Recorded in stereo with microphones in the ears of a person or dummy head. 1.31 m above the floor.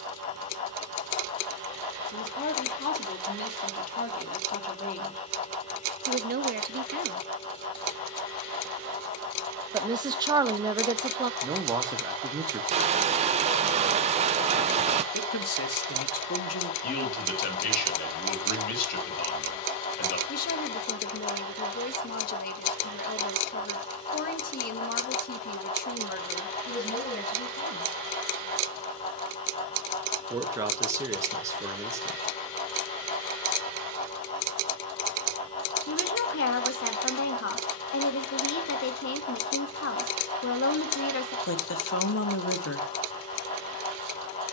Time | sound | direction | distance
2.1 | a woman speaking | 45° left (ahead or behind) | 3 m
6.1 | a woman speaking | 40° right (ahead or behind) | 0.8 m
9.7 | a woman speaking | 15° right (ahead or behind) | 1.1 m
11.4 | a man speaking | 15° right (ahead or behind) | 1.5 m
12.7 | crushing | 30° right (ahead or behind) | 0.7 m
15.1 | a man speaking | 80° left | 3 m
16.8 | a man speaking | 55° left (ahead or behind) | 6 m
20.3 | a woman speaking | 50° left (ahead or behind) | 1.9 m
26.6 | a woman speaking | 45° left (ahead or behind) | 6 m
30.3 | a man speaking | 20° right (ahead or behind) | 1.7 m
35.9 | a woman speaking | 75° left (ahead or behind) | 2.5 m
41.5 | a woman speaking | 75° left (ahead or behind) | 2.5 m